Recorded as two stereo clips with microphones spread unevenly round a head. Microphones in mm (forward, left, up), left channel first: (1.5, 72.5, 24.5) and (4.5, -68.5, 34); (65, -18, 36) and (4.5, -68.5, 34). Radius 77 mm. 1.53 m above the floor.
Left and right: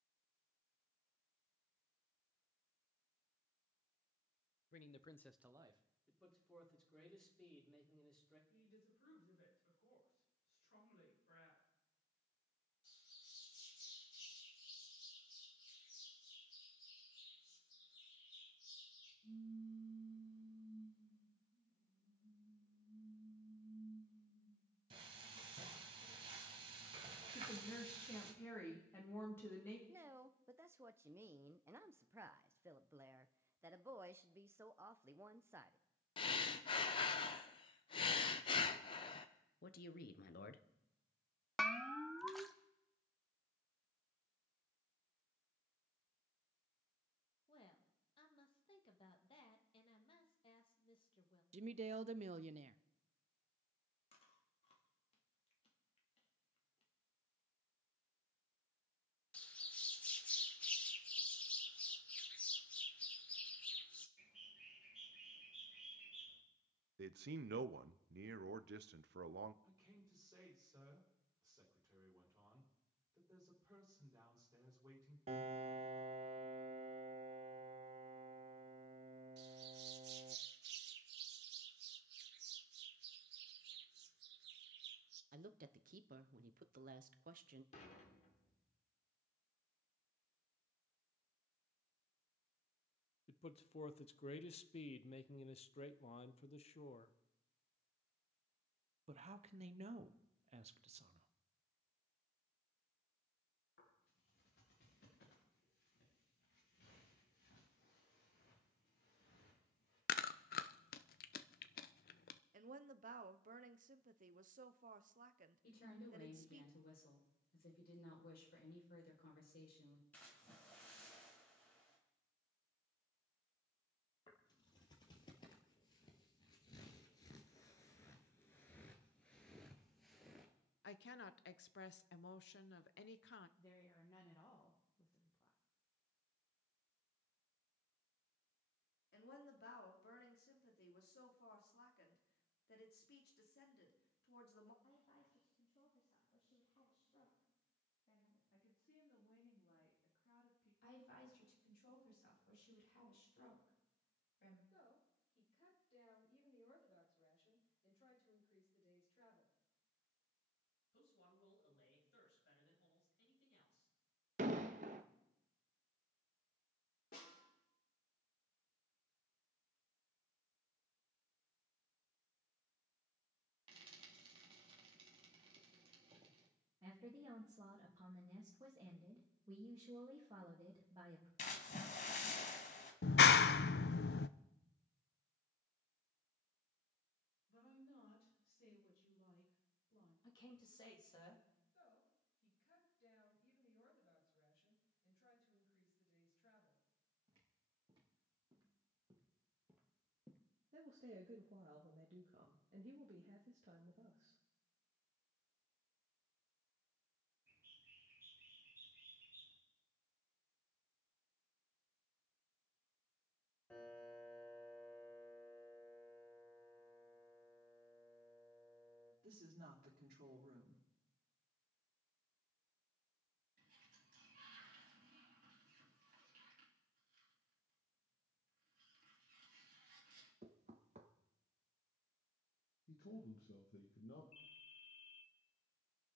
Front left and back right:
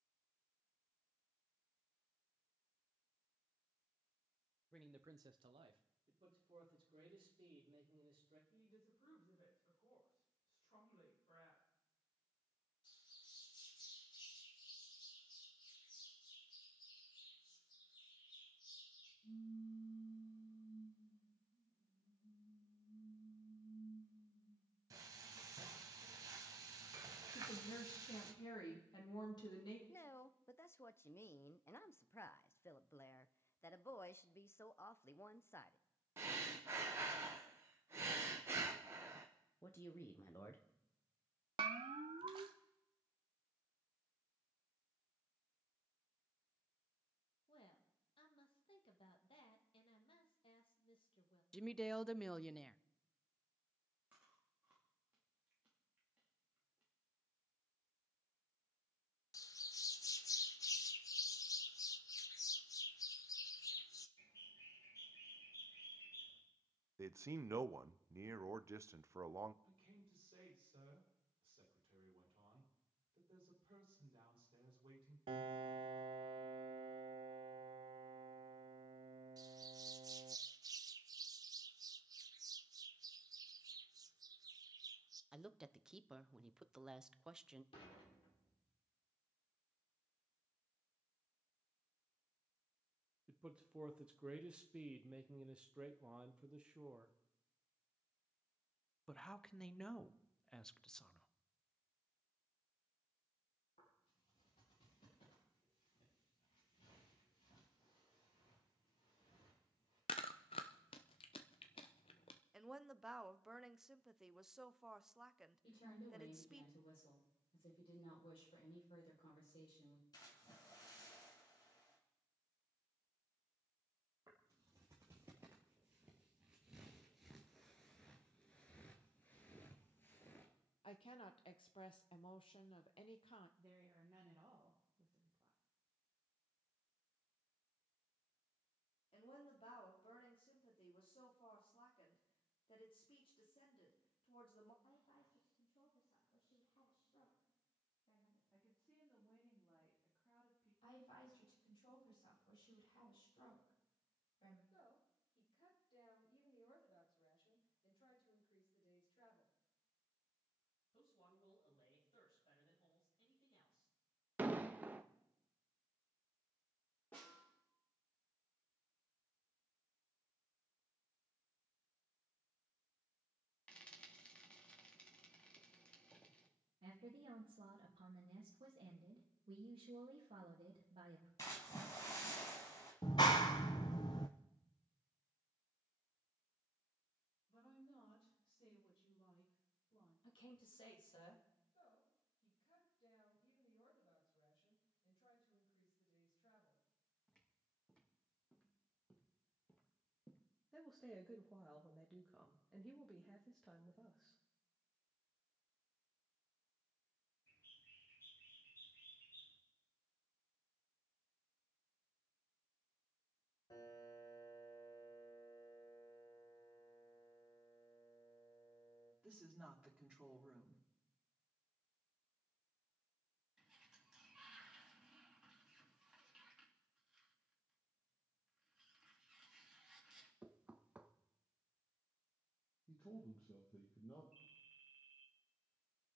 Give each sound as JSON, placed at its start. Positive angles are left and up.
{"t": 4.7, "sound": "a man speaking", "azimuth_deg": 120, "distance_m": 0.8}
{"t": 6.1, "sound": "a man speaking", "azimuth_deg": 175, "distance_m": 4.5}
{"t": 8.5, "sound": "a woman speaking", "azimuth_deg": 75, "distance_m": 6.5}
{"t": 12.8, "sound": "a bird", "azimuth_deg": 35, "distance_m": 7.5}
{"t": 19.2, "sound": "a pop", "azimuth_deg": 35, "distance_m": 5.5}
{"t": 24.9, "sound": "frying", "azimuth_deg": -120, "distance_m": 1.7}
{"t": 27.3, "sound": "a woman speaking", "azimuth_deg": 15, "distance_m": 2.5}
{"t": 29.9, "sound": "a woman speaking", "azimuth_deg": -15, "distance_m": 0.7}
{"t": 36.2, "sound": "breathing", "azimuth_deg": 150, "distance_m": 0.8}
{"t": 39.6, "sound": "a man speaking", "azimuth_deg": 110, "distance_m": 1.0}
{"t": 41.6, "sound": "a bell", "azimuth_deg": 180, "distance_m": 0.8}
{"t": 47.5, "sound": "a woman speaking", "azimuth_deg": 35, "distance_m": 1.9}
{"t": 51.5, "sound": "a woman speaking", "azimuth_deg": -45, "distance_m": 0.5}
{"t": 54.1, "sound": "chewing", "azimuth_deg": 140, "distance_m": 3.0}
{"t": 59.3, "sound": "a bird", "azimuth_deg": 10, "distance_m": 0.6}
{"t": 64.2, "sound": "a bird", "azimuth_deg": -5, "distance_m": 4.5}
{"t": 67.0, "sound": "a man speaking", "azimuth_deg": -85, "distance_m": 0.6}
{"t": 69.6, "sound": "a man speaking", "azimuth_deg": -165, "distance_m": 4.0}
{"t": 75.3, "sound": "a piano", "azimuth_deg": -140, "distance_m": 0.5}
{"t": 79.4, "sound": "a bird", "azimuth_deg": -100, "distance_m": 0.7}
{"t": 85.3, "sound": "a woman speaking", "azimuth_deg": -55, "distance_m": 0.8}
{"t": 87.7, "sound": "dishes clattering", "azimuth_deg": 50, "distance_m": 3.0}
{"t": 93.3, "sound": "a man speaking", "azimuth_deg": 140, "distance_m": 0.8}
{"t": 99.1, "sound": "a man speaking", "azimuth_deg": -40, "distance_m": 0.9}
{"t": 103.8, "sound": "footsteps", "azimuth_deg": 70, "distance_m": 9.0}
{"t": 110.1, "sound": "chewing", "azimuth_deg": 65, "distance_m": 0.6}
{"t": 112.5, "sound": "a woman speaking", "azimuth_deg": -55, "distance_m": 0.9}
{"t": 115.6, "sound": "a woman speaking", "azimuth_deg": 70, "distance_m": 5.5}
{"t": 120.1, "sound": "a splash", "azimuth_deg": 10, "distance_m": 4.0}
{"t": 124.3, "sound": "footsteps", "azimuth_deg": 150, "distance_m": 2.5}
{"t": 130.8, "sound": "a woman speaking", "azimuth_deg": 85, "distance_m": 0.8}
{"t": 133.6, "sound": "a woman speaking", "azimuth_deg": 160, "distance_m": 1.6}
{"t": 139.1, "sound": "a woman speaking", "azimuth_deg": 75, "distance_m": 3.0}
{"t": 144.8, "sound": "a woman speaking", "azimuth_deg": 45, "distance_m": 9.5}
{"t": 148.5, "sound": "a woman speaking", "azimuth_deg": 115, "distance_m": 3.0}
{"t": 150.8, "sound": "a woman speaking", "azimuth_deg": 75, "distance_m": 9.5}
{"t": 154.7, "sound": "a woman speaking", "azimuth_deg": 40, "distance_m": 7.0}
{"t": 160.9, "sound": "a man speaking", "azimuth_deg": 80, "distance_m": 7.5}
{"t": 164.4, "sound": "an explosion", "azimuth_deg": -75, "distance_m": 0.9}
{"t": 167.1, "sound": "a snare drum", "azimuth_deg": 115, "distance_m": 6.0}
{"t": 173.7, "sound": "frying", "azimuth_deg": -35, "distance_m": 2.5}
{"t": 176.8, "sound": "a woman speaking", "azimuth_deg": -155, "distance_m": 2.0}
{"t": 181.4, "sound": "a splash", "azimuth_deg": 90, "distance_m": 1.7}
{"t": 183.0, "sound": "a clap", "azimuth_deg": 100, "distance_m": 0.5}
{"t": 187.5, "sound": "a woman speaking", "azimuth_deg": 70, "distance_m": 7.0}
{"t": 190.2, "sound": "a man speaking", "azimuth_deg": 30, "distance_m": 3.0}
{"t": 191.7, "sound": "a woman speaking", "azimuth_deg": 70, "distance_m": 9.0}
{"t": 197.3, "sound": "footsteps", "azimuth_deg": -35, "distance_m": 5.0}
{"t": 200.7, "sound": "a woman speaking", "azimuth_deg": -50, "distance_m": 1.8}
{"t": 207.5, "sound": "a bird", "azimuth_deg": -15, "distance_m": 5.0}
{"t": 213.7, "sound": "a piano", "azimuth_deg": 10, "distance_m": 3.0}
{"t": 219.2, "sound": "a woman speaking", "azimuth_deg": -50, "distance_m": 4.0}
{"t": 223.6, "sound": "a sliding door", "azimuth_deg": -55, "distance_m": 3.5}
{"t": 230.4, "sound": "knocking", "azimuth_deg": -70, "distance_m": 0.9}
{"t": 232.9, "sound": "a man speaking", "azimuth_deg": 110, "distance_m": 2.0}
{"t": 234.3, "sound": "a ringtone", "azimuth_deg": 130, "distance_m": 1.7}